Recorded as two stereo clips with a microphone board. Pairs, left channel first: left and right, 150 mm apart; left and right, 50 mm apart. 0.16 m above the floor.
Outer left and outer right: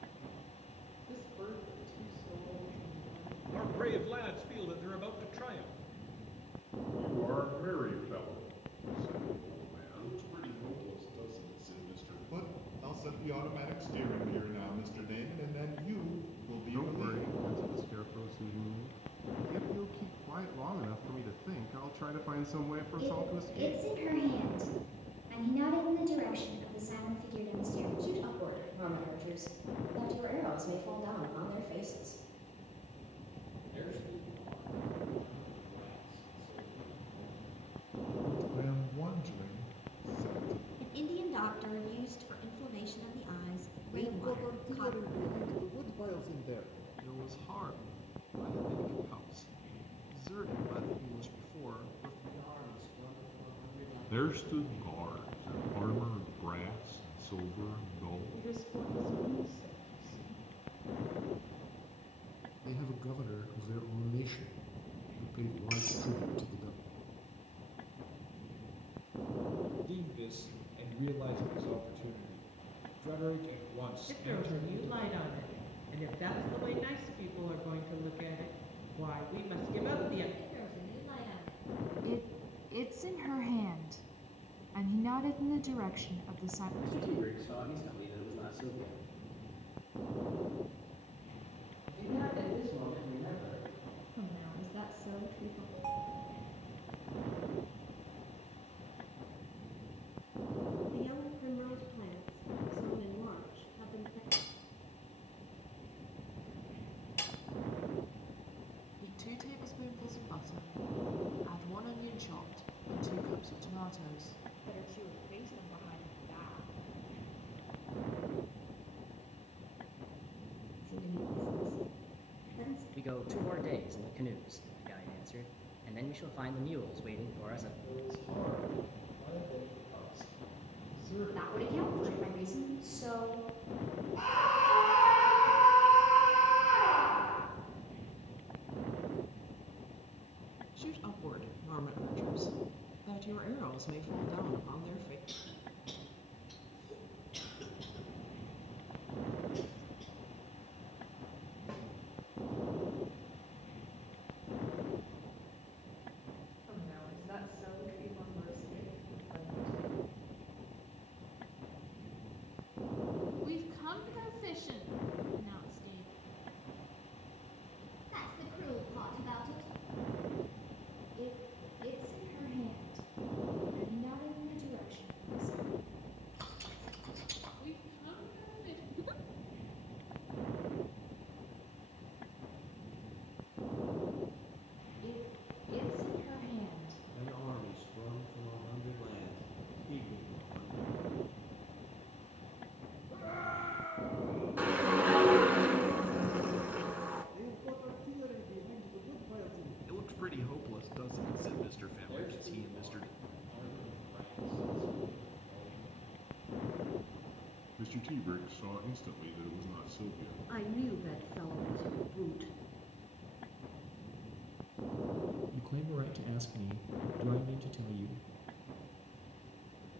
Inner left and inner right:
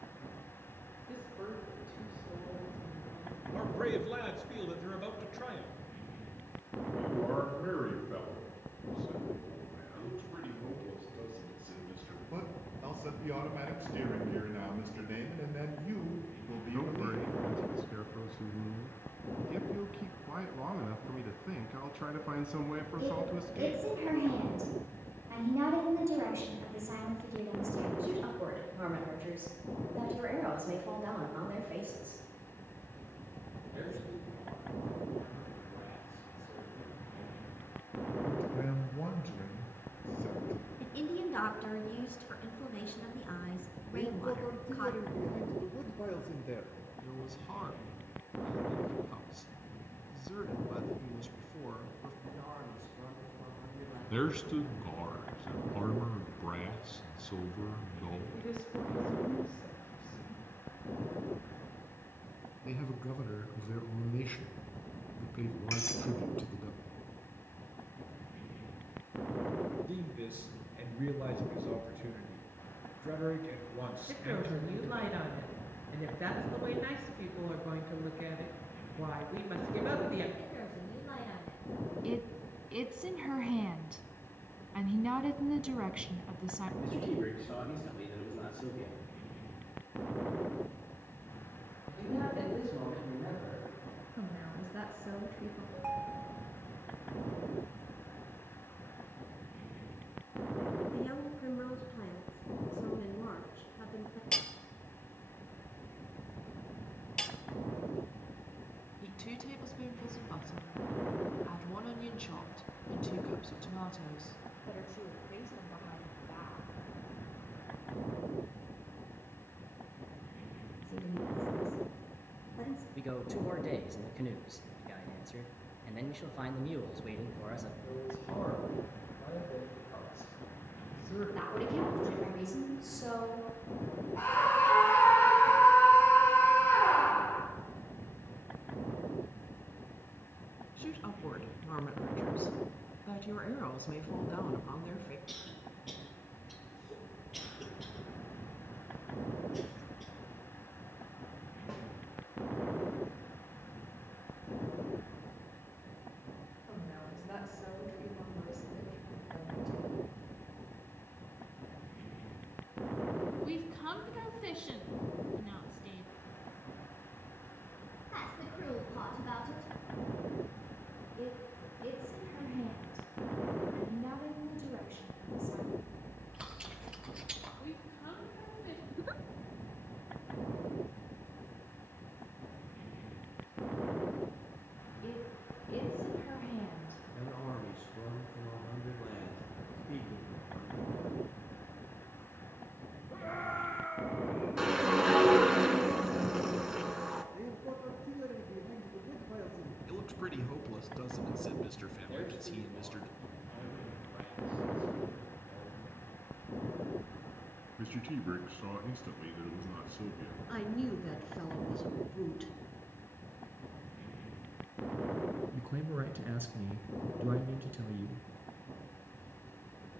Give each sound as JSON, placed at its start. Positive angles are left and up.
{"t": 1.1, "sound": "a woman speaking", "side_deg": -30, "distance_m": 8.0}
{"t": 3.5, "sound": "a man speaking", "side_deg": -5, "distance_m": 3.0}
{"t": 7.0, "sound": "a man speaking", "side_deg": 5, "distance_m": 6.5}
{"t": 9.9, "sound": "a man speaking", "side_deg": -35, "distance_m": 5.0}
{"t": 12.3, "sound": "a man speaking", "side_deg": -45, "distance_m": 4.0}
{"t": 16.7, "sound": "a man speaking", "side_deg": -25, "distance_m": 1.1}
{"t": 23.0, "sound": "a woman speaking", "side_deg": -75, "distance_m": 9.5}
{"t": 28.0, "sound": "a woman speaking", "side_deg": -40, "distance_m": 8.5}
{"t": 33.7, "sound": "a man speaking", "side_deg": -65, "distance_m": 9.0}
{"t": 38.2, "sound": "a man speaking", "side_deg": 40, "distance_m": 2.5}
{"t": 40.8, "sound": "a woman speaking", "side_deg": 40, "distance_m": 2.0}
{"t": 43.9, "sound": "a man speaking", "side_deg": 35, "distance_m": 2.5}
{"t": 47.0, "sound": "a man speaking", "side_deg": 5, "distance_m": 1.4}
{"t": 52.2, "sound": "a man speaking", "side_deg": -60, "distance_m": 6.5}
{"t": 54.1, "sound": "a man speaking", "side_deg": 15, "distance_m": 1.1}
{"t": 58.3, "sound": "a woman speaking", "side_deg": 25, "distance_m": 6.5}
{"t": 62.6, "sound": "a man speaking", "side_deg": 30, "distance_m": 1.6}
{"t": 65.7, "sound": "cutlery clinking", "side_deg": 65, "distance_m": 1.8}
{"t": 69.9, "sound": "a man speaking", "side_deg": -40, "distance_m": 2.5}
{"t": 74.1, "sound": "a woman speaking", "side_deg": -55, "distance_m": 2.5}
{"t": 80.4, "sound": "a woman speaking", "side_deg": 55, "distance_m": 2.5}
{"t": 82.0, "sound": "a woman speaking", "side_deg": -20, "distance_m": 1.0}
{"t": 86.8, "sound": "a man speaking", "side_deg": 30, "distance_m": 7.5}
{"t": 91.9, "sound": "a man speaking", "side_deg": -40, "distance_m": 9.0}
{"t": 94.2, "sound": "a woman speaking", "side_deg": -40, "distance_m": 1.8}
{"t": 95.7, "sound": "a ringtone", "side_deg": -40, "distance_m": 0.6}
{"t": 100.9, "sound": "a woman speaking", "side_deg": 50, "distance_m": 1.6}
{"t": 104.3, "sound": "hammering", "side_deg": 15, "distance_m": 1.1}
{"t": 109.0, "sound": "a woman speaking", "side_deg": 20, "distance_m": 1.8}
{"t": 114.7, "sound": "a woman speaking", "side_deg": 55, "distance_m": 3.0}
{"t": 120.8, "sound": "a woman speaking", "side_deg": 75, "distance_m": 5.0}
{"t": 123.0, "sound": "a man speaking", "side_deg": -5, "distance_m": 2.0}
{"t": 127.8, "sound": "a man speaking", "side_deg": 55, "distance_m": 9.5}
{"t": 131.3, "sound": "a woman speaking", "side_deg": -5, "distance_m": 9.5}
{"t": 134.2, "sound": "a scream", "side_deg": 50, "distance_m": 2.5}
{"t": 140.8, "sound": "a woman speaking", "side_deg": 40, "distance_m": 1.5}
{"t": 145.3, "sound": "a cough", "side_deg": 0, "distance_m": 4.0}
{"t": 151.7, "sound": "a snare drum", "side_deg": -5, "distance_m": 4.0}
{"t": 156.7, "sound": "a woman speaking", "side_deg": -10, "distance_m": 9.5}
{"t": 163.4, "sound": "a woman speaking", "side_deg": -20, "distance_m": 1.2}
{"t": 168.1, "sound": "a woman speaking", "side_deg": 55, "distance_m": 2.0}
{"t": 171.2, "sound": "a woman speaking", "side_deg": -50, "distance_m": 6.5}
{"t": 175.8, "sound": "chewing", "side_deg": -20, "distance_m": 1.9}
{"t": 177.6, "sound": "a woman speaking", "side_deg": 65, "distance_m": 6.5}
{"t": 178.9, "sound": "a giggle", "side_deg": -45, "distance_m": 0.5}
{"t": 185.0, "sound": "a woman speaking", "side_deg": 40, "distance_m": 5.0}
{"t": 187.2, "sound": "a man speaking", "side_deg": 40, "distance_m": 2.5}
{"t": 193.1, "sound": "a scream", "side_deg": 45, "distance_m": 6.5}
{"t": 194.6, "sound": "a whoosh", "side_deg": -10, "distance_m": 1.3}
{"t": 197.3, "sound": "a man speaking", "side_deg": -50, "distance_m": 2.5}
{"t": 199.9, "sound": "a man speaking", "side_deg": 10, "distance_m": 1.6}
{"t": 202.1, "sound": "a man speaking", "side_deg": -30, "distance_m": 5.0}
{"t": 207.8, "sound": "a man speaking", "side_deg": -35, "distance_m": 1.5}
{"t": 210.5, "sound": "a woman speaking", "side_deg": 10, "distance_m": 2.0}
{"t": 215.5, "sound": "a man speaking", "side_deg": -40, "distance_m": 1.6}